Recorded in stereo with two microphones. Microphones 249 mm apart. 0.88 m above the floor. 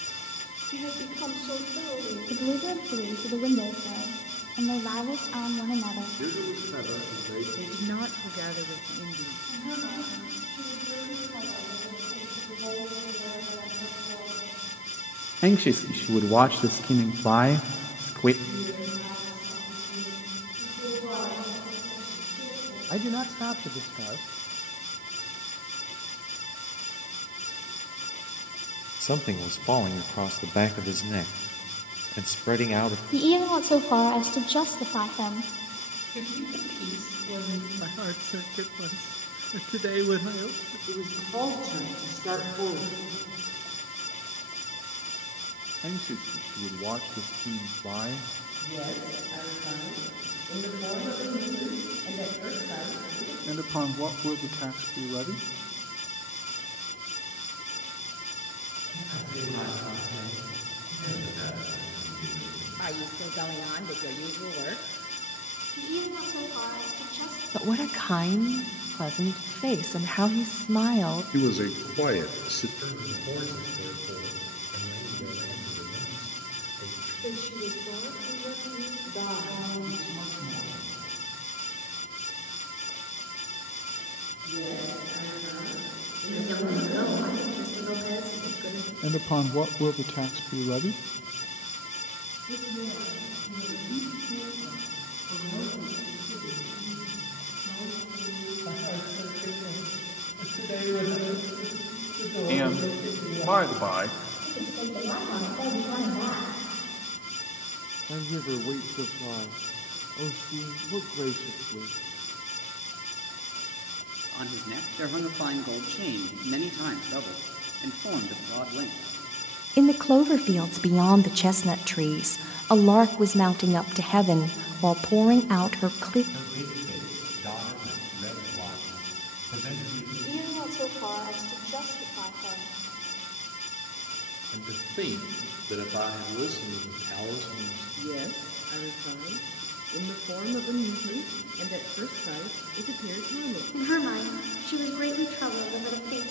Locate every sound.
0.7 s a woman speaking: 35° left (ahead or behind), 2 m; by 2.2 s 10° left (ahead or behind), 3.5 m
2.3 s a woman speaking: 10° left (ahead or behind), 1.5 m
6.2 s a man speaking: 70° right (ahead or behind), 2.5 m
7.6 s a woman speaking: 50° right (ahead or behind), 0.9 m
9.5 s a woman speaking: 20° right (ahead or behind), 6.5 m
15.4 s a man speaking: 10° left (ahead or behind), 0.6 m
18.4 s a woman speaking: 60° right (ahead or behind), 8.5 m
22.9 s a man speaking: 15° right (ahead or behind), 0.8 m
29.0 s a man speaking: 30° left (ahead or behind), 0.7 m
33.1 s a woman speaking: 20° left (ahead or behind), 1.0 m
36.1 s a woman speaking: 35° right (ahead or behind), 3.5 m
37.8 s a man speaking: 60° right (ahead or behind), 0.6 m
40.9 s a woman speaking: 15° right (ahead or behind), 2.5 m
45.8 s a man speaking: 5° right (ahead or behind), 0.8 m
48.6 s a woman speaking: 10° right (ahead or behind), 5 m
53.5 s a man speaking: 10° right (ahead or behind), 1.1 m
58.9 s a man speaking: 70° right (ahead or behind), 7 m
62.8 s a woman speaking: 40° left (ahead or behind), 1.1 m
65.8 s a woman speaking: 75° right (ahead or behind), 2.5 m
67.5 s a woman speaking: 5° left (ahead or behind), 0.7 m
71.3 s a man speaking: 45° left (ahead or behind), 1.0 m
72.8 s a man speaking: 55° right (ahead or behind), 4 m
77.2 s a woman speaking: 35° left (ahead or behind), 3.5 m
79.4 s a man speaking: 20° right (ahead or behind), 7.5 m
84.5 s a woman speaking: 60° right (ahead or behind), 8.5 m
86.3 s a woman speaking: 60° right (ahead or behind), 4 m
89.0 s a man speaking: 25° left (ahead or behind), 0.6 m
92.5 s a woman speaking: 25° left (ahead or behind), 7 m
98.7 s a man speaking: 30° left (ahead or behind), 5.5 m
102.5 s a man speaking: 5° left (ahead or behind), 1.5 m
104.4 s a woman speaking: 20° left (ahead or behind), 5.5 m
108.1 s a man speaking: 20° left (ahead or behind), 0.9 m
114.3 s a man speaking: 65° right (ahead or behind), 1.3 m
119.8 s a woman speaking: centre (ahead or behind), 0.7 m
126.3 s a man speaking: 10° left (ahead or behind), 5 m
130.1 s a woman speaking: 15° left (ahead or behind), 3 m
134.5 s a man speaking: 45° right (ahead or behind), 1.8 m
138.0 s a woman speaking: 45° right (ahead or behind), 1.4 m
143.7 s a woman speaking: 75° left (ahead or behind), 2 m